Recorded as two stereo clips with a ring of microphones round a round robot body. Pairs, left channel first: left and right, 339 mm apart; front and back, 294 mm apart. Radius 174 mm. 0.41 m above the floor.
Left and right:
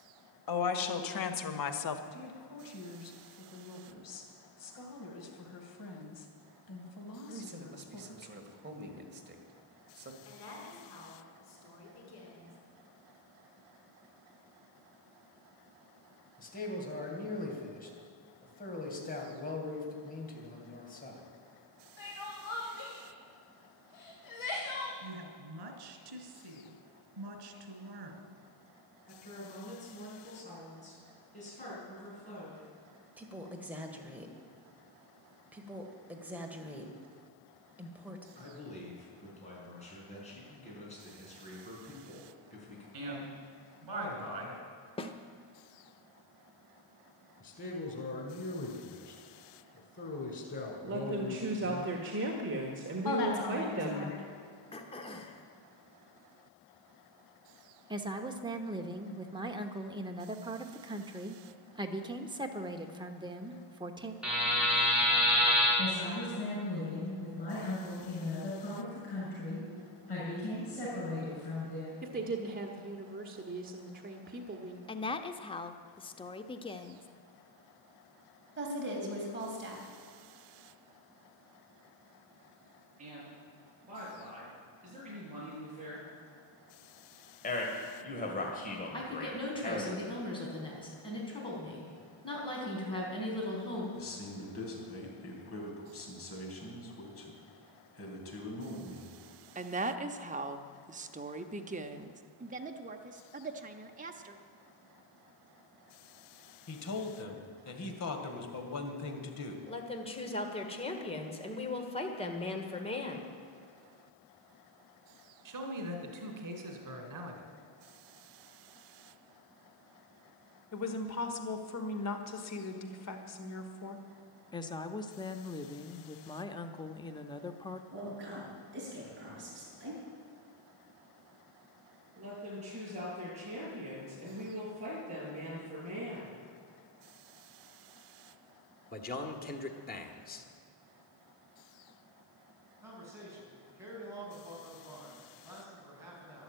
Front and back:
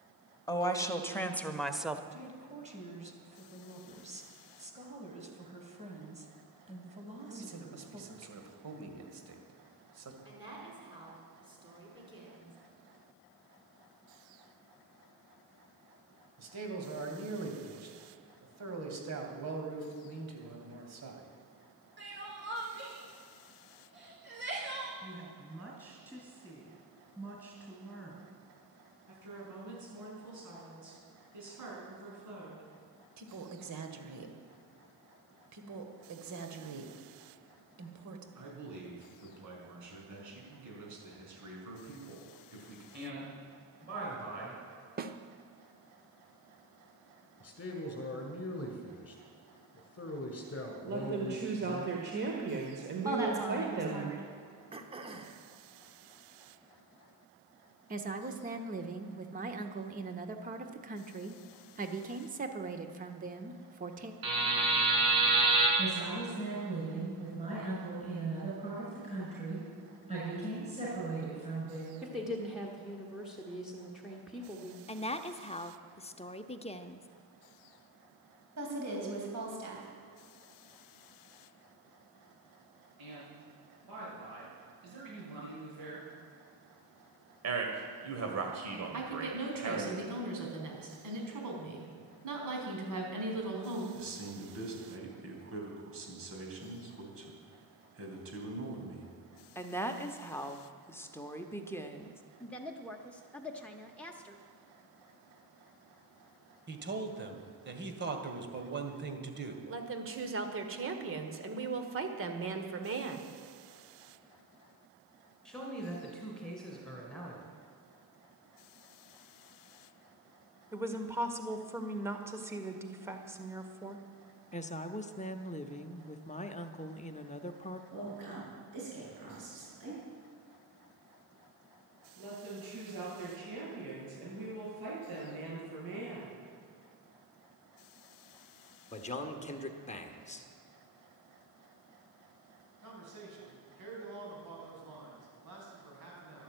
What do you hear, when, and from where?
0.5 s a woman speaking: 75° left, 1.9 m; by 2.0 s 95° left, 1.1 m
2.1 s a woman speaking: 115° left, 2.5 m
7.3 s a man speaking: 150° right, 1.9 m
10.2 s a woman speaking: 105° left, 5.5 m
16.4 s a man speaking: 155° left, 3 m
22.0 s crying: 125° left, 4 m
25.0 s a woman speaking: 95° right, 2.5 m
29.1 s a woman speaking: 160° left, 5.5 m
33.2 s a woman speaking: 175° right, 1.8 m
38.4 s a man speaking: 160° left, 5 m
42.9 s a man speaking: 115° right, 4.5 m
45.0 s a snare drum: 150° left, 0.9 m
47.4 s a man speaking: 40° left, 2 m
50.8 s a woman speaking: 135° right, 1.4 m
53.0 s a woman speaking: 100° left, 4.5 m
54.7 s throat clearing: 140° left, 1.3 m
57.9 s a woman speaking: 155° right, 1.0 m
64.2 s a buzzer: 175° right, 5 m
65.8 s a woman speaking: 110° left, 6 m
72.0 s a woman speaking: 95° right, 1.3 m
74.9 s a woman speaking: 35° left, 0.8 m
78.6 s a woman speaking: 145° right, 3.5 m
83.0 s a man speaking: 160° right, 7.5 m
87.4 s a man speaking: 155° left, 1.9 m
88.9 s a woman speaking: 165° left, 4 m
93.9 s a man speaking: 140° left, 3.5 m
99.5 s a woman speaking: 70° right, 0.8 m
102.4 s a woman speaking: 80° right, 0.8 m
106.7 s a man speaking: 130° left, 2 m
109.7 s a woman speaking: 155° left, 1.8 m
115.5 s a man speaking: 90° right, 2 m
120.7 s a woman speaking: 100° left, 1.7 m
124.5 s a woman speaking: 30° left, 0.8 m
127.9 s a woman speaking: 150° right, 7.5 m
132.2 s a woman speaking: 160° right, 7 m
138.9 s a man speaking: 50° left, 1.5 m
142.8 s a man speaking: 170° right, 4.5 m